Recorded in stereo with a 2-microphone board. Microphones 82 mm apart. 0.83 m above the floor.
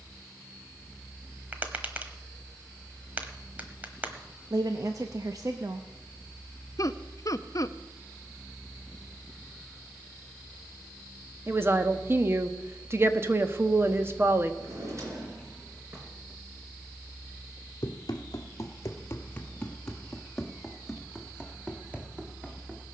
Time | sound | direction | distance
1.5 | tapping | 20° right (ahead or behind) | 1.1 m
4.5 | a woman speaking | 50° right (ahead or behind) | 0.7 m
6.8 | laughter | 45° left (ahead or behind) | 0.6 m
11.5 | a woman speaking | 35° right (ahead or behind) | 0.9 m
14.6 | a drawer | 40° right (ahead or behind) | 3.5 m
17.8 | running footsteps | 55° left (ahead or behind) | 1.4 m